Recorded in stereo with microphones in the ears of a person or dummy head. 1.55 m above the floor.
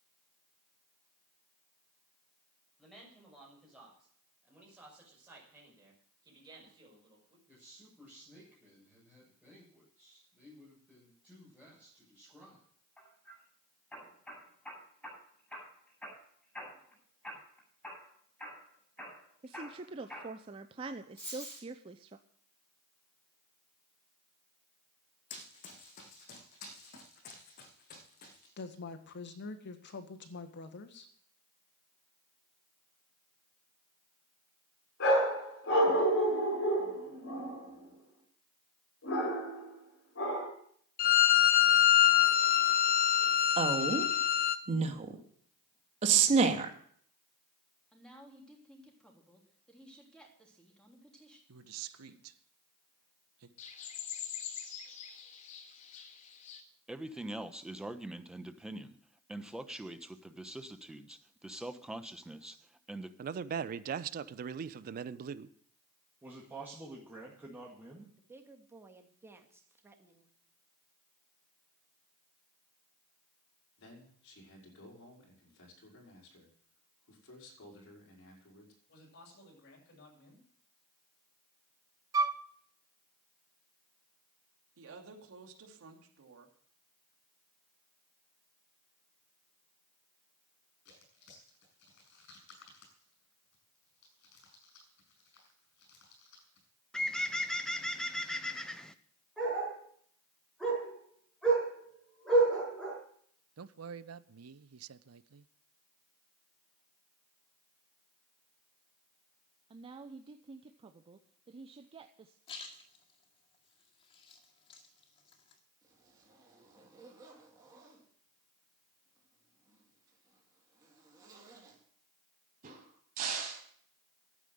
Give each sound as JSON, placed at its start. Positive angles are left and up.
{"t": 2.8, "sound": "a man speaking", "side_deg": 0, "distance_m": 6.5}
{"t": 7.5, "sound": "a man speaking", "side_deg": 0, "distance_m": 7.0}
{"t": 13.0, "sound": "hammering", "side_deg": 5, "distance_m": 9.0}
{"t": 19.4, "sound": "a woman speaking", "side_deg": -30, "distance_m": 0.6}
{"t": 21.2, "sound": "a dropped coin", "side_deg": 10, "distance_m": 8.5}
{"t": 25.3, "sound": "running footsteps", "side_deg": 35, "distance_m": 3.5}
{"t": 28.6, "sound": "a woman speaking", "side_deg": 65, "distance_m": 1.5}
{"t": 35.0, "sound": "a dog barking", "side_deg": 65, "distance_m": 6.0}
{"t": 41.0, "sound": "a violin", "side_deg": 50, "distance_m": 0.6}
{"t": 43.6, "sound": "a woman speaking", "side_deg": -40, "distance_m": 1.9}
{"t": 47.9, "sound": "a woman speaking", "side_deg": 5, "distance_m": 3.0}
{"t": 51.5, "sound": "a man speaking", "side_deg": -85, "distance_m": 1.6}
{"t": 53.6, "sound": "a bird", "side_deg": 35, "distance_m": 1.4}
{"t": 56.9, "sound": "a man speaking", "side_deg": -5, "distance_m": 1.0}
{"t": 63.2, "sound": "a man speaking", "side_deg": -50, "distance_m": 0.8}
{"t": 66.2, "sound": "a man speaking", "side_deg": -10, "distance_m": 1.9}
{"t": 68.2, "sound": "a woman speaking", "side_deg": -15, "distance_m": 1.6}
{"t": 73.8, "sound": "a man speaking", "side_deg": 70, "distance_m": 5.5}
{"t": 78.9, "sound": "a man speaking", "side_deg": 55, "distance_m": 7.5}
{"t": 82.1, "sound": "a flute", "side_deg": -20, "distance_m": 0.7}
{"t": 84.8, "sound": "a woman speaking", "side_deg": -80, "distance_m": 2.5}
{"t": 90.8, "sound": "tearing paper", "side_deg": 65, "distance_m": 7.0}
{"t": 96.9, "sound": "a bird", "side_deg": 0, "distance_m": 0.6}
{"t": 99.4, "sound": "a dog barking", "side_deg": 0, "distance_m": 6.0}
{"t": 103.6, "sound": "a man speaking", "side_deg": -75, "distance_m": 0.7}
{"t": 109.7, "sound": "a woman speaking", "side_deg": -30, "distance_m": 0.7}
{"t": 112.5, "sound": "a splash", "side_deg": 25, "distance_m": 1.7}
{"t": 115.8, "sound": "a zipper", "side_deg": -20, "distance_m": 3.5}
{"t": 122.6, "sound": "a crack", "side_deg": -45, "distance_m": 4.5}